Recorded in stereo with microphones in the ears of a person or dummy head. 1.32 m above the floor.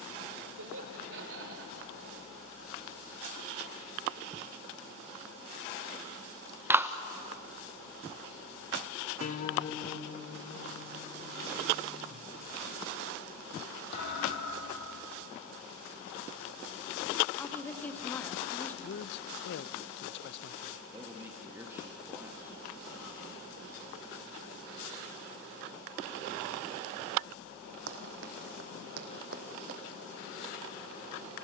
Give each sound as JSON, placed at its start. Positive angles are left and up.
{"t": 0.6, "sound": "laughter", "side_deg": -80, "distance_m": 3.0}
{"t": 6.7, "sound": "a clap", "side_deg": -5, "distance_m": 0.9}
{"t": 9.2, "sound": "a guitar", "side_deg": 45, "distance_m": 1.7}
{"t": 13.9, "sound": "a thud", "side_deg": 60, "distance_m": 7.5}
{"t": 17.4, "sound": "a woman speaking", "side_deg": 15, "distance_m": 2.0}
{"t": 18.8, "sound": "a man speaking", "side_deg": 60, "distance_m": 0.7}
{"t": 20.9, "sound": "a man speaking", "side_deg": -5, "distance_m": 1.9}
{"t": 27.9, "sound": "running footsteps", "side_deg": -70, "distance_m": 3.5}